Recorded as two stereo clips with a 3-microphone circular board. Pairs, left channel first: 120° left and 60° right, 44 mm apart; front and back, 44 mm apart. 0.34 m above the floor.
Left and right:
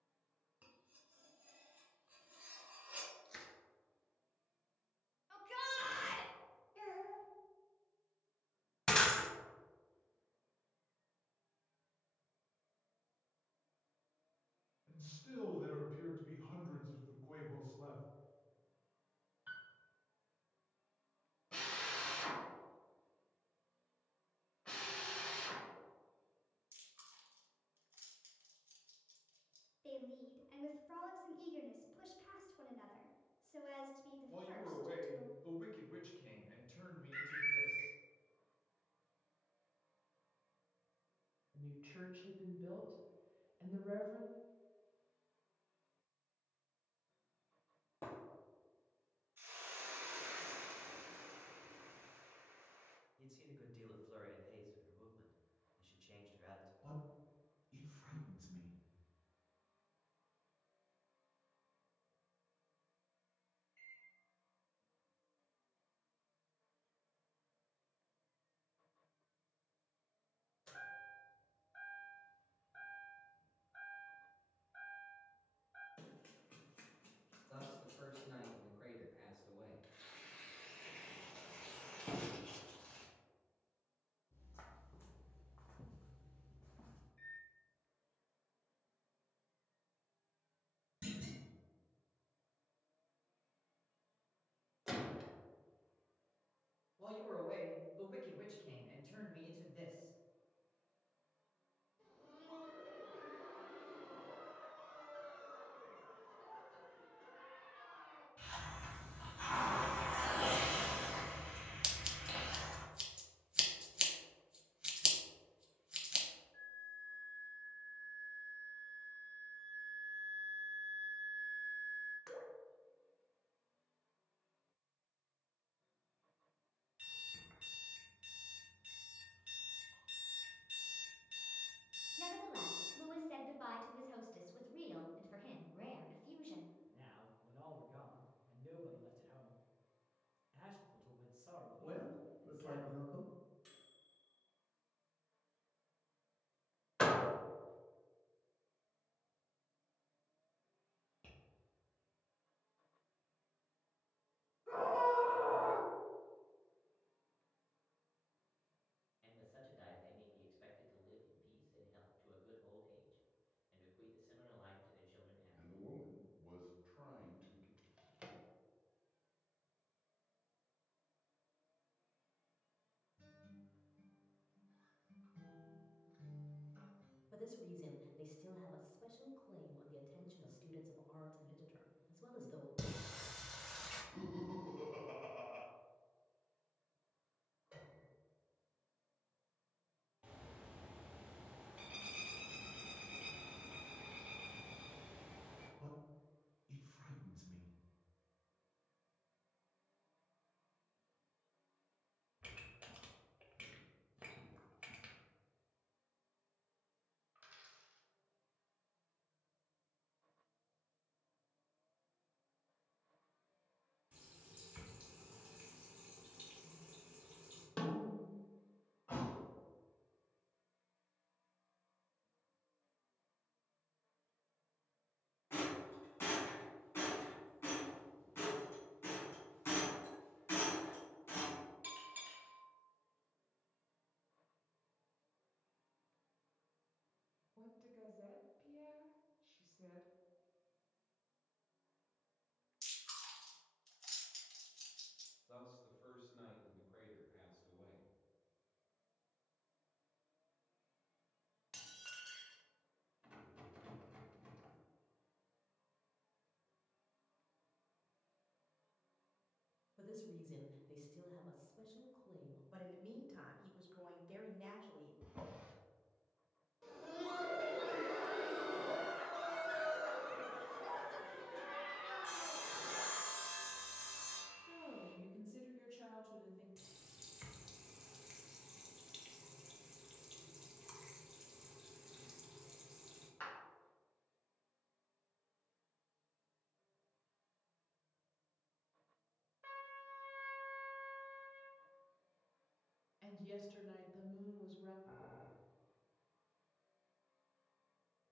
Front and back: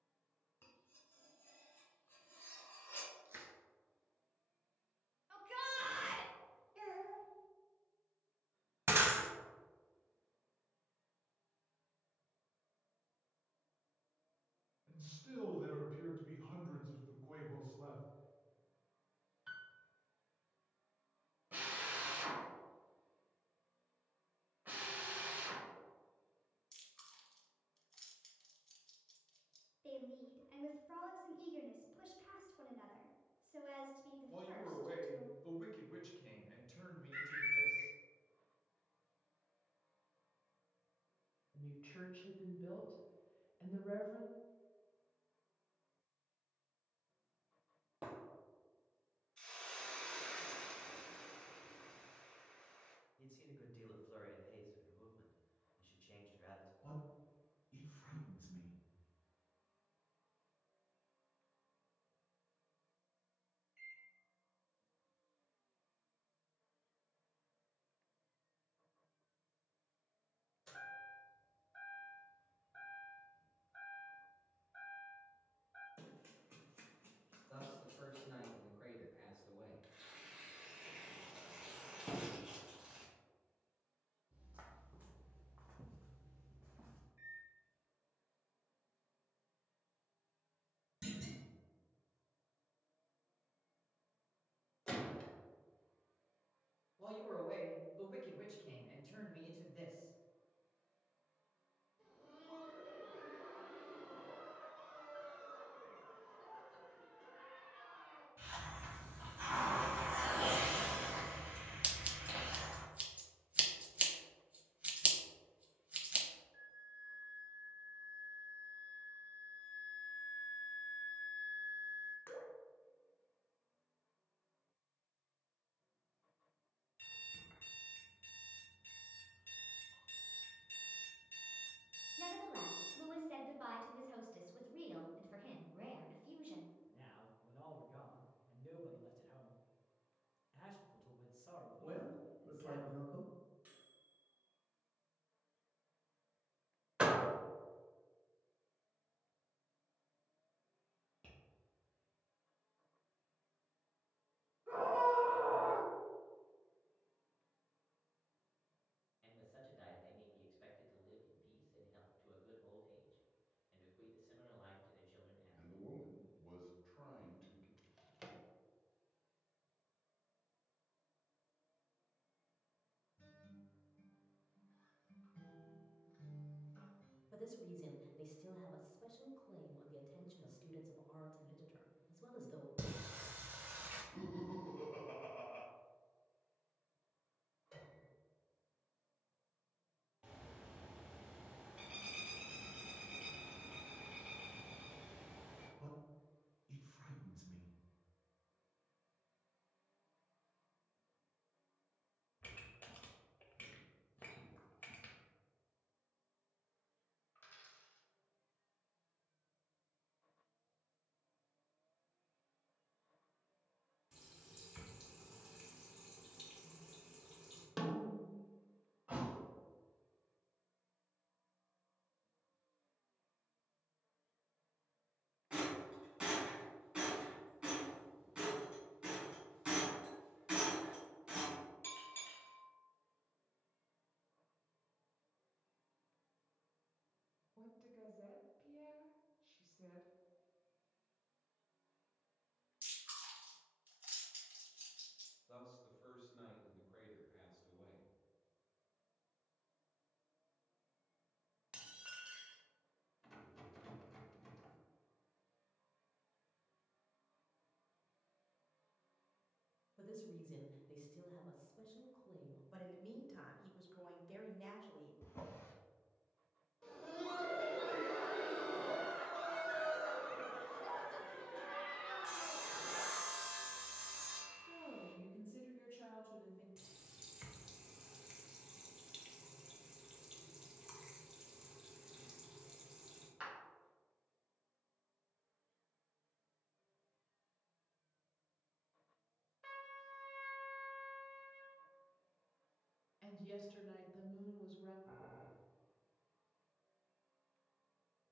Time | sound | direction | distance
0.6 | cutlery clinking | 15° right | 1.2 m
3.2 | crushing | 165° right | 0.8 m
5.3 | a shout | 170° right | 0.8 m
6.8 | a child speaking | 125° left | 0.7 m
8.9 | breaking glass | 170° right | 0.6 m
14.9 | a man speaking | 135° left | 1.7 m
19.5 | a piano | 100° right | 1.7 m
21.5 | a drill | 175° left | 0.9 m
26.7 | chewing | 80° right | 0.9 m
29.8 | a woman speaking | 175° right | 0.9 m
34.3 | a man speaking | 75° left | 1.3 m
37.1 | a bird | 170° right | 1.0 m
41.5 | a woman speaking | 40° right | 1.2 m
48.0 | breaking glass | 120° left | 1.8 m
49.4 | a hiss | 70° right | 0.9 m
53.2 | a man speaking | 10° left | 1.0 m
56.8 | a man speaking | 35° left | 1.5 m
63.8 | a microwave | 110° left | 1.7 m
70.7 | a chime | 65° left | 1.0 m
76.0 | running footsteps | straight behind | 1.6 m
77.5 | a man speaking | 140° right | 1.6 m
79.8 | tearing paper | 130° left | 1.0 m
82.1 | a thud | 75° left | 0.8 m
84.3 | footsteps | 125° left | 0.7 m
87.2 | a microwave | 170° left | 1.7 m
91.0 | a clunk | 110° right | 1.8 m
94.9 | a gunshot | 5° left | 1.1 m
97.0 | a man speaking | 70° left | 1.3 m
102.0 | laughter | 110° left | 1.3 m
108.4 | a hiss | 165° left | 1.5 m
111.8 | scissors | 125° right | 0.6 m
116.5 | a flute | 130° left | 0.7 m
122.3 | dripping | 35° left | 0.7 m
127.0 | an alarm clock | 5° right | 1.1 m
132.2 | a woman speaking | 150° left | 1.1 m
136.9 | a man speaking | 75° right | 0.8 m
141.8 | a man speaking | 155° left | 1.6 m
143.7 | a microwave | 160° right | 1.3 m
147.0 | a door slam | 155° left | 0.6 m
151.2 | tapping | 65° left | 1.8 m
154.7 | a scream | 175° left | 1.2 m
159.2 | a man speaking | 65° left | 1.9 m
165.5 | a man speaking | 65° right | 1.6 m
167.8 | a drawer | 100° right | 0.6 m
173.2 | a guitar | 40° right | 1.4 m
177.3 | a woman speaking | 70° left | 1.0 m
182.8 | singing | 160° right | 0.7 m
184.1 | laughter | 20° left | 1.3 m
187.7 | a piano | 70° right | 1.4 m
190.2 | a bird | 120° right | 1.2 m
195.8 | a man speaking | 115° right | 1.0 m
202.4 | a pop | 20° right | 0.7 m
207.3 | a dropped coin | 20° right | 0.9 m
214.1 | a running tap | 105° right | 1.4 m
217.8 | a snare drum | 100° left | 0.7 m
219.1 | a thud | 135° left | 0.6 m
225.5 | a rattle | 115° left | 1.8 m
231.8 | a bell | 20° right | 0.9 m
237.6 | a woman speaking | 115° right | 0.9 m
242.8 | chewing | 170° right | 1.5 m
245.5 | a man speaking | 85° left | 1.6 m
251.7 | dishes clattering | 160° right | 0.5 m
253.2 | a rattle | 85° right | 0.8 m
260.0 | a woman speaking | 50° left | 1.0 m
262.7 | a woman speaking | 90° right | 0.9 m
265.2 | a drawer | 5° right | 0.6 m
266.8 | laughter | 30° left | 0.8 m
272.2 | sawing | 100° left | 1.3 m
274.5 | a woman speaking | 40° left | 2.0 m
276.8 | a running tap | 125° right | 0.6 m
283.4 | a clap | 125° left | 1.6 m
289.6 | a trumpet | 85° right | 0.7 m
293.2 | a woman speaking | 50° left | 1.0 m
295.1 | boiling | 165° left | 1.8 m